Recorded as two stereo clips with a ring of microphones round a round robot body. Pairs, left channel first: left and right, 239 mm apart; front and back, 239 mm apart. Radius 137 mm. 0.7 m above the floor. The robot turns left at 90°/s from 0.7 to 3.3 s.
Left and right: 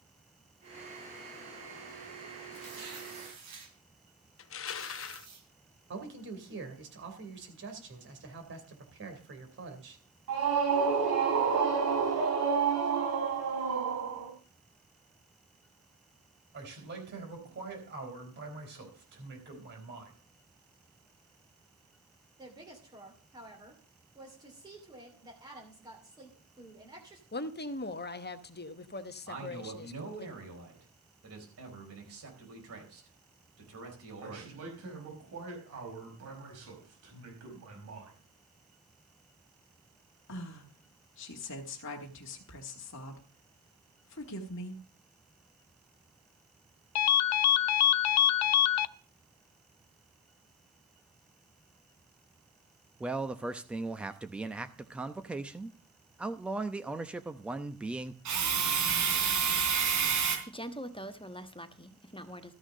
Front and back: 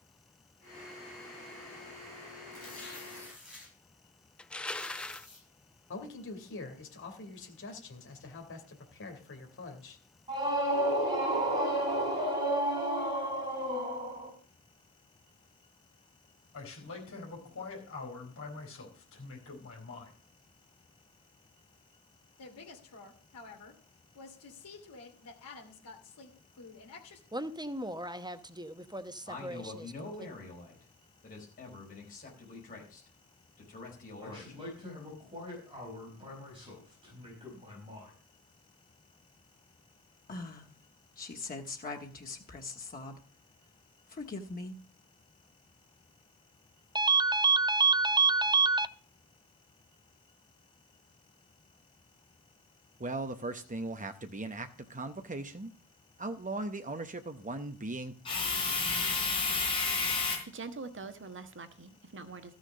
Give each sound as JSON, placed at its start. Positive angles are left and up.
{"t": 2.5, "sound": "tearing paper", "azimuth_deg": -20, "distance_m": 6.0}
{"t": 4.4, "sound": "crushing", "azimuth_deg": 85, "distance_m": 0.7}
{"t": 5.9, "sound": "a man speaking", "azimuth_deg": -45, "distance_m": 2.5}
{"t": 10.3, "sound": "a scream", "azimuth_deg": -110, "distance_m": 6.5}
{"t": 16.5, "sound": "a man speaking", "azimuth_deg": -40, "distance_m": 4.5}
{"t": 22.4, "sound": "a woman speaking", "azimuth_deg": -15, "distance_m": 2.5}
{"t": 27.3, "sound": "a woman speaking", "azimuth_deg": 115, "distance_m": 1.0}
{"t": 29.3, "sound": "a man speaking", "azimuth_deg": -60, "distance_m": 4.5}
{"t": 34.2, "sound": "a man speaking", "azimuth_deg": -110, "distance_m": 5.0}
{"t": 40.3, "sound": "a woman speaking", "azimuth_deg": 55, "distance_m": 1.3}
{"t": 47.0, "sound": "a ringtone", "azimuth_deg": 105, "distance_m": 0.5}
{"t": 53.0, "sound": "a man speaking", "azimuth_deg": -170, "distance_m": 0.8}
{"t": 58.2, "sound": "a drill", "azimuth_deg": -70, "distance_m": 3.0}
{"t": 60.5, "sound": "a woman speaking", "azimuth_deg": 155, "distance_m": 1.2}